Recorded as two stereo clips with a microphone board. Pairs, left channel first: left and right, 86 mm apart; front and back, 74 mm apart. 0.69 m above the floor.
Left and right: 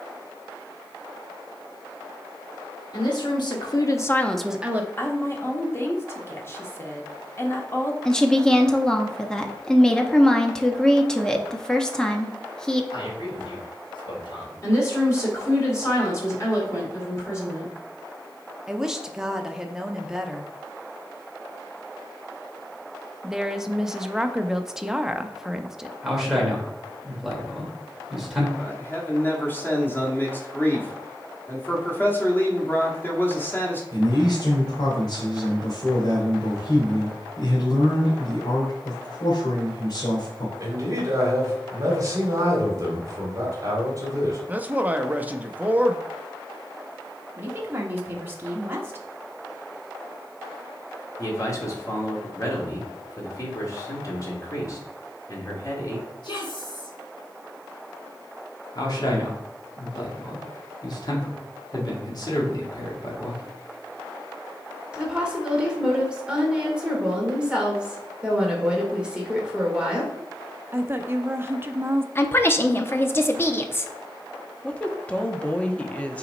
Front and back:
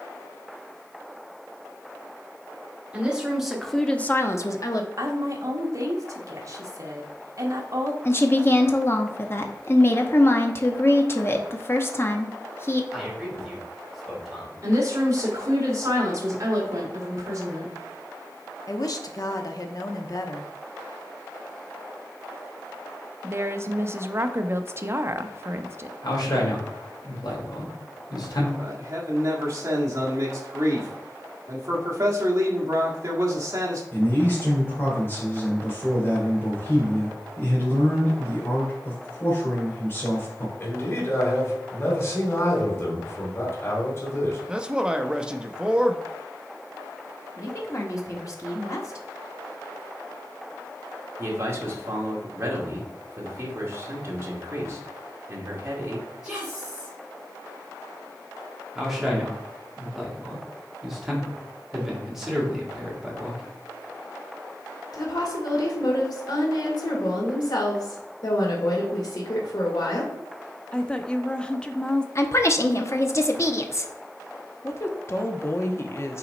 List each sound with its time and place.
2.9 s a woman speaking: 105° left, 1.5 m; by 4.9 s 30° right, 1.0 m
5.0 s a woman speaking: 145° left, 1.3 m
8.1 s a woman speaking: 15° left, 0.8 m
12.9 s a man speaking: 95° left, 3.5 m
14.6 s a woman speaking: 140° left, 2.5 m
18.7 s a woman speaking: 10° right, 0.8 m
23.2 s a woman speaking: 170° right, 0.5 m
26.0 s a man speaking: 5° right, 2.5 m
28.6 s a man speaking: 150° left, 1.7 m
33.9 s a man speaking: 60° left, 1.9 m
40.6 s a man speaking: 50° right, 2 m
44.5 s a man speaking: 125° right, 0.5 m
47.4 s a woman speaking: 30° right, 1.3 m
51.2 s a man speaking: 135° left, 2.0 m
56.2 s a woman speaking: 100° left, 2.5 m
58.8 s a man speaking: 100° left, 1.9 m
64.9 s a woman speaking: 10° right, 2 m
70.7 s a woman speaking: 65° right, 0.6 m
72.2 s a woman speaking: 35° left, 0.7 m
74.6 s a woman speaking: 25° left, 0.8 m